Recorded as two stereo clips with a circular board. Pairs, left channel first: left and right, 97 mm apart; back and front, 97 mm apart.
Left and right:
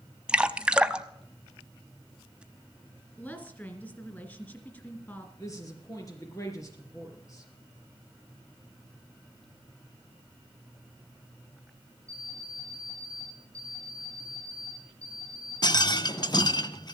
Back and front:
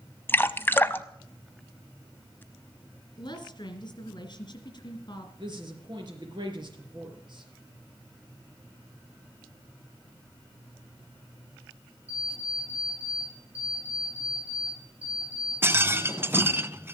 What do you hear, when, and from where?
0.3 s dripping: 155° right, 0.7 m
3.2 s a woman speaking: 160° left, 2.5 m
5.4 s a woman speaking: 35° left, 4.5 m
12.1 s an alarm clock: 75° left, 7 m
15.6 s a rattle: 60° left, 0.7 m